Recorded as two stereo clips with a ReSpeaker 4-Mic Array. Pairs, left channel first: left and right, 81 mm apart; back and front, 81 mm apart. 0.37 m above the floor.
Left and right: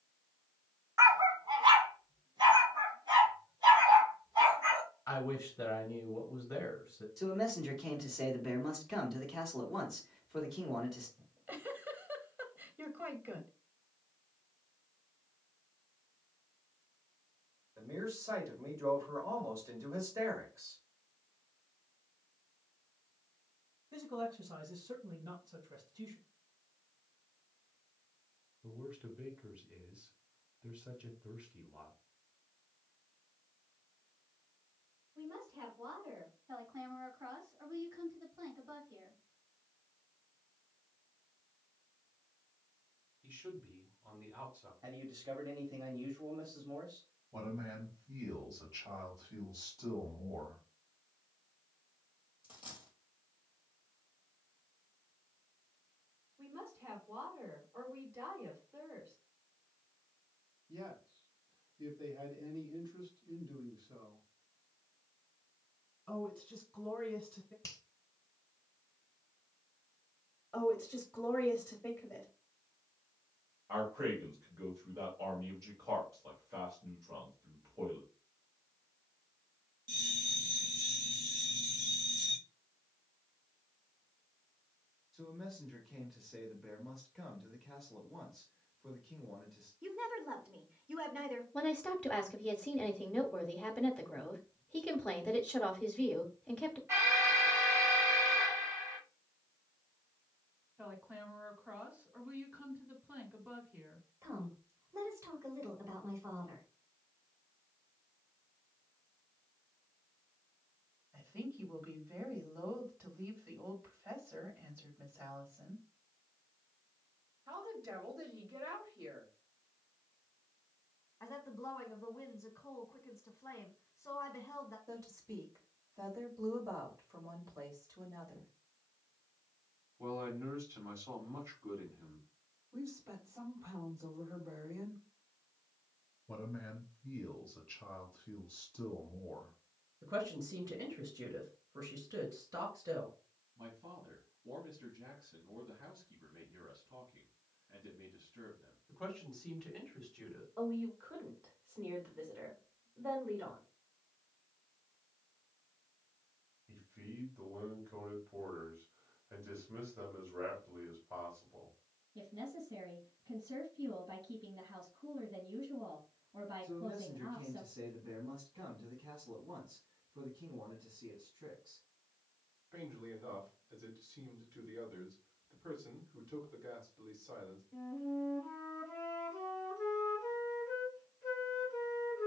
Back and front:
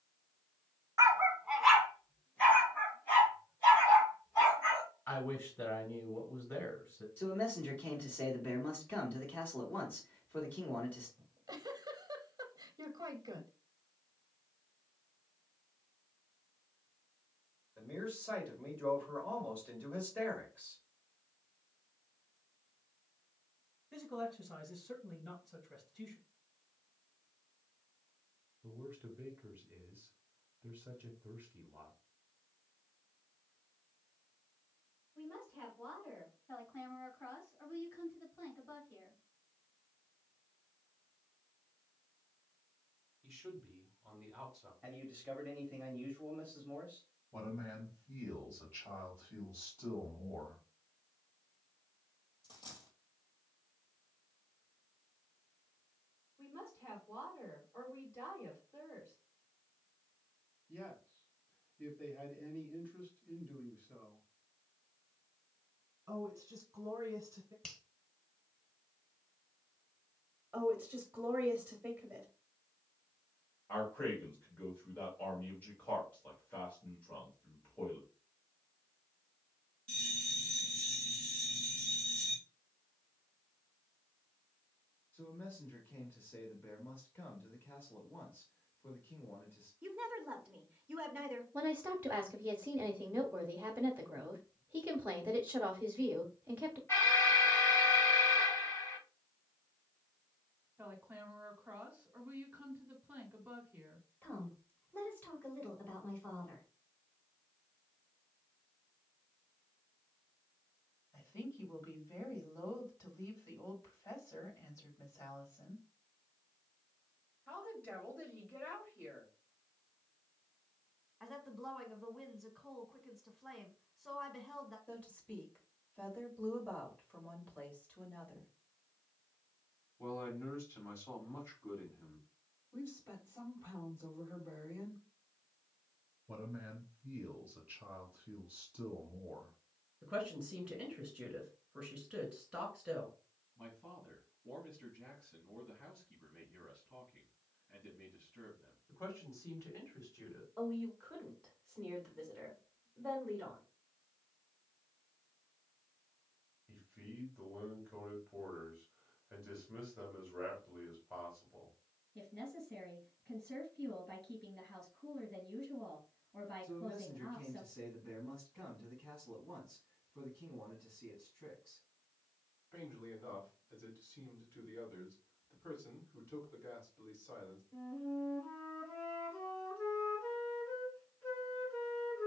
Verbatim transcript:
I wish that I knew what was theirs. So a messenger came to say the bear must come to the castle at once, for the king wanted to... You're quite good. The mere sight of me drove her almost into hysterics. Physical exercise is certainly not such restitution. The worst of bakers is, they're such a thirsty lot. We must have water. Shall I clamber across, or will you come to the plank above here? He should be on the outside. Have you discovered anything unusual, Missus Morris? What a man feels, a child feels still more. We must have water, or we die of thirst. Yes, if they had any interest in doing so. Oh, it's just glorious to think. Oh, it's just glorious to think of it. Our Kragans could go through that army of Jakarps like fast neutrons through toilet. So a messenger came to say the bear must come to the castle at once, for the king wanted to... You've never loved me. You have neither... When I stopped to ask if he had seen anything noteworthy happen at the Grove, he complained that it shut off his view and kept... Shall I clamber across, or will you come to the plank above here? Come, let us talk a little about my father. I think he will be very loath to leave the old professor, answered Miss Allison. How the devil did he get out here? As at the blowing of the winds a coal quickens to flame, so I beheld that... So to speak, Feather blew about from one place to another. While I nursed him, I saw much good in him. We've spent some pounds over herbarium. What a man feels, a child feels still more. The question seemed to interest Judith, for she stood stock still. My father, or Mister Jackson, or the housekeeper may hear us talking, and it may disturb them. The question seemed to interest Judith. Oh, you couldn't, sneered the visitor. Then lead on. He feed the linen-coated porters and dismiss them as rapidly as possible. If necessary, conserve fuel by keeping the house cooler than usual, or by so closing off... So a messenger came so to say the bear must come to the castle at once, for the king wanted to see its tricks. Strangely enough, as it seemed to the others, the person who took the ghastly silence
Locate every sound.
1.0 s a dog barking: 40° right, 0.6 m; by 4.8 s 120° right, 3.5 m
5.1 s a man speaking: 130° left, 1.4 m
7.2 s a man speaking: 175° right, 1.4 m
11.2 s a giggle: 25° right, 0.6 m
17.8 s a man speaking: 115° right, 1.9 m
23.9 s a man speaking: 95° right, 1.9 m
28.6 s a man speaking: 30° right, 1.0 m
35.1 s a woman speaking: 120° right, 1.9 m
36.5 s a woman speaking: 130° right, 1.8 m
43.2 s a man speaking: 85° right, 1.4 m
44.8 s a man speaking: 110° right, 1.8 m
47.3 s a man speaking: 120° right, 2.5 m
52.4 s a dropped coin: 155° right, 1.5 m
56.4 s a woman speaking: 140° right, 2 m
60.7 s a man speaking: 110° right, 1.8 m
66.1 s a woman speaking: 25° left, 1.3 m
67.6 s a finger snap: 105° left, 0.9 m
70.5 s a woman speaking: 40° left, 1.0 m
73.7 s a man speaking: 120° right, 1.7 m
79.9 s a bell: 105° right, 2.5 m
85.1 s a man speaking: straight behind, 1.0 m
89.8 s a woman speaking: 40° right, 0.8 m
91.5 s a woman speaking: 35° left, 0.9 m
96.9 s an alarm: 135° right, 1.8 m
100.8 s a woman speaking: 45° right, 1.2 m
104.2 s a woman speaking: 125° right, 1.3 m
111.1 s a woman speaking: 145° right, 2 m
117.5 s a woman speaking: 115° right, 2 m
121.2 s a woman speaking: 95° left, 1.0 m
124.9 s a woman speaking: 115° right, 1.8 m
130.0 s a man speaking: 135° right, 1.7 m
132.7 s a woman speaking: 135° right, 1.9 m
136.3 s a man speaking: 45° left, 1.3 m
140.0 s a woman speaking: 85° right, 1.6 m
143.6 s a man speaking: 110° right, 2.5 m
148.9 s a woman speaking: 170° left, 1.7 m
150.6 s a woman speaking: 110° right, 1.4 m
156.7 s a man speaking: 90° right, 1.4 m
162.2 s a woman speaking: 105° right, 2.5 m
166.6 s a man speaking: 110° right, 2.5 m
172.7 s a man speaking: 130° right, 2 m
177.7 s a flute: 115° left, 1.4 m